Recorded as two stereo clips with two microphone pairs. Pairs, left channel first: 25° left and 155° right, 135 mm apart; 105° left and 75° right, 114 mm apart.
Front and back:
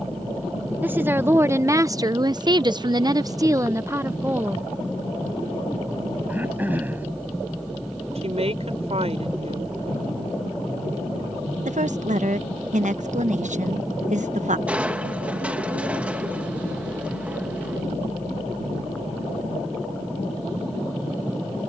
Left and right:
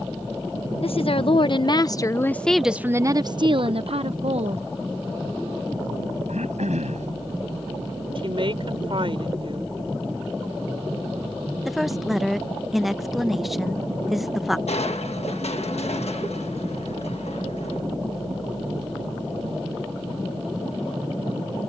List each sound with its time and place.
0.8 s a woman speaking: 135° left; by 4.7 s 80° right
6.3 s throat clearing: 75° right
8.2 s a woman speaking: 115° right
11.7 s a woman speaking: 160° right
14.7 s crushing: 130° left